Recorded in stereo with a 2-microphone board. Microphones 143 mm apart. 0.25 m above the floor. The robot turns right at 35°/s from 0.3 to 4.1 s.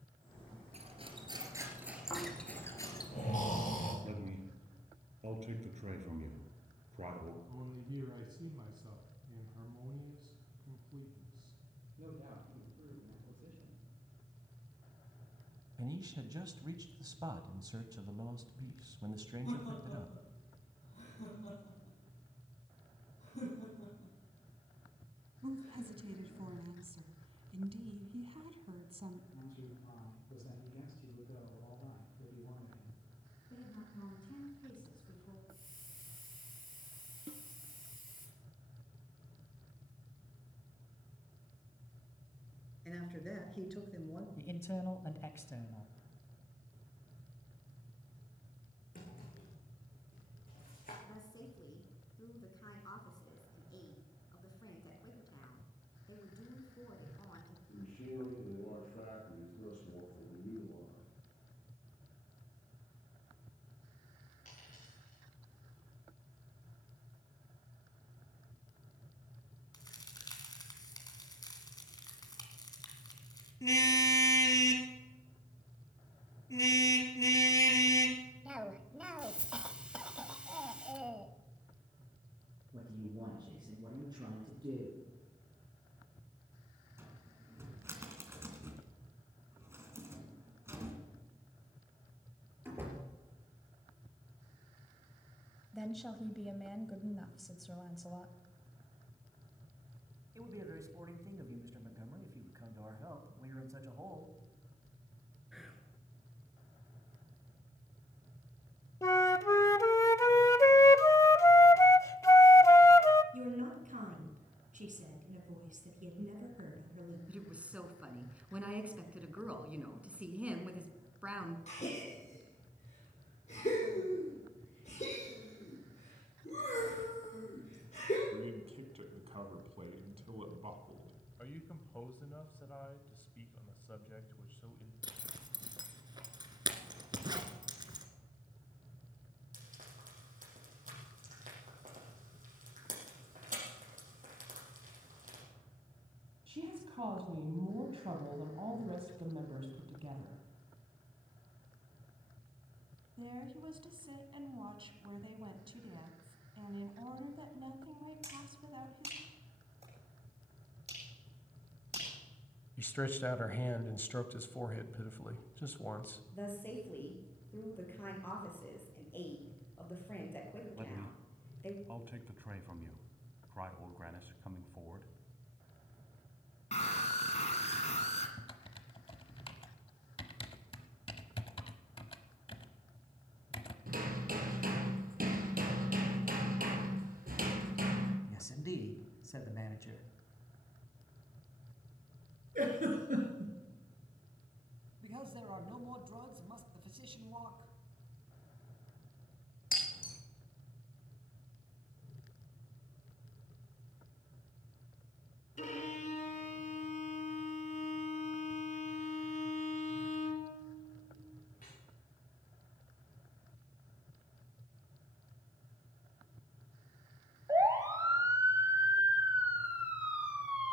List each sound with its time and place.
0.7 s cutlery clinking: 50° right, 2.5 m; by 3.1 s 30° left, 2.5 m
2.1 s snoring: 15° left (ahead or behind), 8.5 m; by 3.9 s 80° left, 8.5 m
4.0 s a man speaking: 55° right (ahead or behind), 3 m
7.5 s a man speaking: 35° right (ahead or behind), 1.6 m
12.0 s a man speaking: 70° right (ahead or behind), 7.5 m
15.8 s a man speaking: 30° right (ahead or behind), 1.0 m
19.4 s laughter: 55° left (ahead or behind), 9 m
25.4 s a woman speaking: 45° right (ahead or behind), 1.6 m
29.3 s a man speaking: 65° left (ahead or behind), 8 m
33.5 s a woman speaking: 35° left (ahead or behind), 3 m
35.5 s a hiss: 75° left (ahead or behind), 6 m
37.3 s a snare drum: 50° right (ahead or behind), 1.3 m
42.9 s a man speaking: 5° left (ahead or behind), 3.5 m
44.4 s a man speaking: 20° left (ahead or behind), 1.1 m
49.0 s a drawer: 75° left (ahead or behind), 7 m
51.0 s a woman speaking: 30° left (ahead or behind), 2.5 m
57.7 s a man speaking: 60° left (ahead or behind), 7 m
64.5 s a dropped coin: 65° left (ahead or behind), 8.5 m
69.7 s a crack: 25° left (ahead or behind), 2.5 m
73.6 s a car horn: 25° left (ahead or behind), 2 m
78.5 s a cough: 10° right (ahead or behind), 1.1 m
82.7 s a man speaking: 30° right (ahead or behind), 3.5 m
87.0 s a cupboard door: 20° right (ahead or behind), 3 m
92.7 s a door slam: 15° right (ahead or behind), 4.5 m
95.7 s a woman speaking: centre (ahead or behind), 1.1 m
100.3 s a man speaking: 25° right (ahead or behind), 1.7 m
105.5 s whispering: centre (ahead or behind), 3 m
109.0 s a flute: 20° left (ahead or behind), 0.5 m
113.3 s a woman speaking: 60° right (ahead or behind), 3 m
117.3 s a woman speaking: 10° right (ahead or behind), 2.5 m
121.7 s a gasp: 55° left (ahead or behind), 9.5 m
128.3 s a man speaking: 45° right (ahead or behind), 2.5 m
131.4 s a man speaking: 10° left (ahead or behind), 0.9 m
135.0 s a zipper: 30° right (ahead or behind), 1.6 m
139.5 s frying: 65° right (ahead or behind), 6 m
146.5 s a woman speaking: 40° right (ahead or behind), 1.9 m
153.2 s a woman speaking: 35° right (ahead or behind), 2 m
158.2 s a finger snap: 50° right (ahead or behind), 9.5 m
162.8 s a man speaking: 15° left (ahead or behind), 1.0 m
166.3 s a woman speaking: 15° left (ahead or behind), 5 m
170.8 s a man speaking: 15° right (ahead or behind), 1.1 m
176.7 s a scream: 50° left (ahead or behind), 2.0 m
178.4 s typing on a keyboard: 40° left (ahead or behind), 0.9 m
183.9 s hammering: 85° right, 2.5 m
188.3 s a man speaking: 20° left (ahead or behind), 1.8 m
192.6 s a giggle: 70° right (ahead or behind), 3.5 m
195.0 s a man speaking: 40° right (ahead or behind), 1.9 m
199.7 s breaking glass: 75° left (ahead or behind), 3 m
205.6 s a violin: 60° left (ahead or behind), 2.5 m
211.5 s dripping: 70° left (ahead or behind), 8.5 m
217.5 s a siren: 25° right (ahead or behind), 2 m; by 220.7 s 5° right (ahead or behind), 3 m